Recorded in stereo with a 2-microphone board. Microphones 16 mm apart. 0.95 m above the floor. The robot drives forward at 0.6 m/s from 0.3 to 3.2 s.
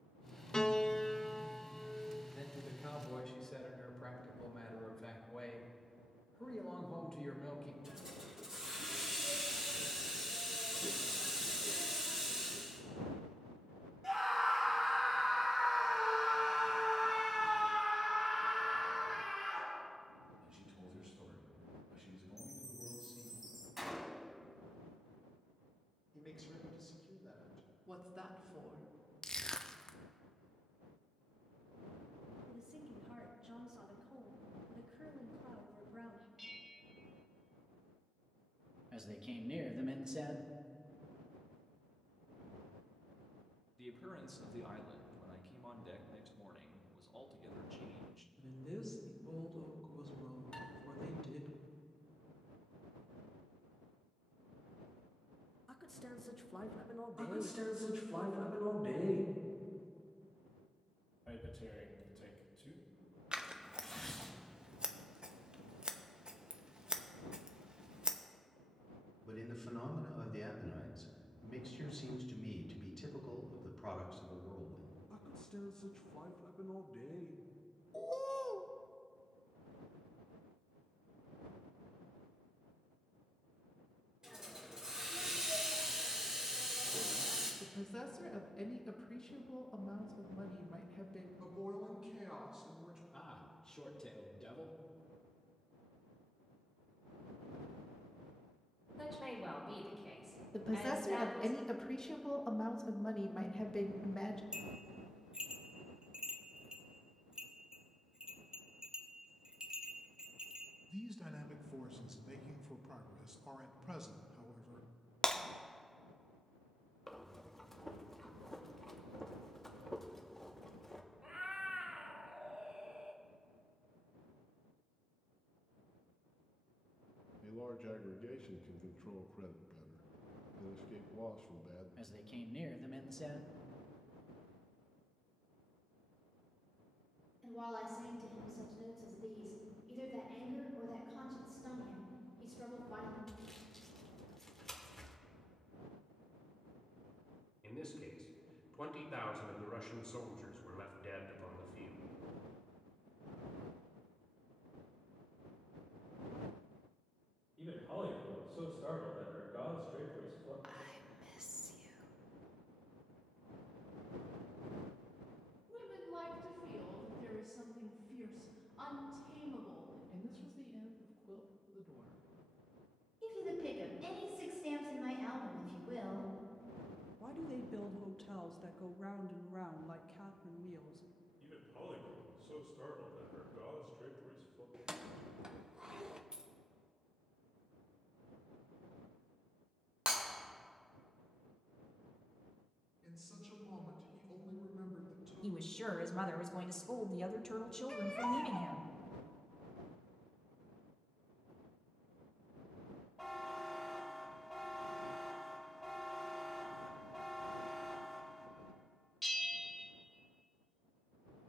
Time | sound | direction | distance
0.5 | a piano | 45° left (ahead or behind) | 0.5 m
2.3 | a man speaking | 40° left (ahead or behind) | 1.3 m
7.8 | a hiss | 35° right (ahead or behind) | 4.5 m
14.0 | a scream | 20° right (ahead or behind) | 2.5 m
20.4 | a man speaking | 75° right (ahead or behind) | 4 m
22.4 | a chime | 20° right (ahead or behind) | 2.5 m
23.8 | a gunshot | 15° right (ahead or behind) | 1.1 m
26.1 | a man speaking | 20° left (ahead or behind) | 2 m
27.9 | a woman speaking | 50° right (ahead or behind) | 1.2 m
29.2 | crushing | 50° left (ahead or behind) | 0.5 m
32.5 | a woman speaking | 45° right (ahead or behind) | 1.5 m
36.4 | a bell | 10° right (ahead or behind) | 0.8 m
38.9 | a man speaking | 55° right (ahead or behind) | 0.9 m
43.8 | a man speaking | centre (ahead or behind) | 0.8 m
48.4 | a woman speaking | 25° left (ahead or behind) | 1.3 m
50.5 | dishes clattering | 70° left (ahead or behind) | 2 m
55.7 | a man speaking | 10° left (ahead or behind) | 0.6 m
57.2 | a man speaking | 75° right (ahead or behind) | 2.5 m
61.3 | tearing paper | 20° left (ahead or behind) | 2 m
63.3 | scissors | 60° right (ahead or behind) | 0.6 m
69.2 | a man speaking | 15° left (ahead or behind) | 1.9 m
75.1 | a man speaking | 35° left (ahead or behind) | 0.7 m
77.9 | a bird | 25° left (ahead or behind) | 0.6 m
84.2 | a hiss | 55° right (ahead or behind) | 3 m
87.6 | a woman speaking | 35° left (ahead or behind) | 0.9 m
91.4 | a woman speaking | 60° right (ahead or behind) | 3 m
93.1 | a man speaking | 45° left (ahead or behind) | 1.3 m
99.0 | a woman speaking | 20° right (ahead or behind) | 3.5 m
100.5 | a woman speaking | 35° left (ahead or behind) | 1.0 m
104.5 | a bell | 40° right (ahead or behind) | 0.7 m
110.9 | a man speaking | 35° right (ahead or behind) | 0.9 m
115.2 | breaking glass | 55° left (ahead or behind) | 0.6 m
117.1 | breathing | 15° left (ahead or behind) | 0.8 m
121.2 | a cat meowing | 85° right | 0.8 m
127.4 | a man speaking | 55° left (ahead or behind) | 0.6 m
132.0 | a man speaking | 30° left (ahead or behind) | 0.8 m
137.4 | a woman speaking | 35° right (ahead or behind) | 3 m
143.3 | sawing | 25° left (ahead or behind) | 1.2 m
147.6 | a man speaking | 50° left (ahead or behind) | 1.9 m
157.6 | a man speaking | 30° right (ahead or behind) | 3 m
160.6 | whispering | 50° right (ahead or behind) | 0.9 m
165.7 | a woman speaking | 10° right (ahead or behind) | 2.5 m
170.1 | a woman speaking | centre (ahead or behind) | 1.0 m
173.2 | a woman speaking | 55° right (ahead or behind) | 2 m
177.2 | a woman speaking | 15° left (ahead or behind) | 0.6 m
181.4 | a man speaking | 55° right (ahead or behind) | 3 m
184.7 | keys jangling | 50° right (ahead or behind) | 0.5 m
186.3 | keys jangling | 60° right (ahead or behind) | 0.6 m
190.1 | breaking glass | 85° right | 1.9 m
193.0 | a woman speaking | 20° right (ahead or behind) | 3.5 m
195.4 | a woman speaking | 35° left (ahead or behind) | 1.0 m
197.9 | a baby crying | 55° left (ahead or behind) | 0.9 m
203.2 | a buzzer | 5° right (ahead or behind) | 2.5 m
209.2 | a bell | centre (ahead or behind) | 1.1 m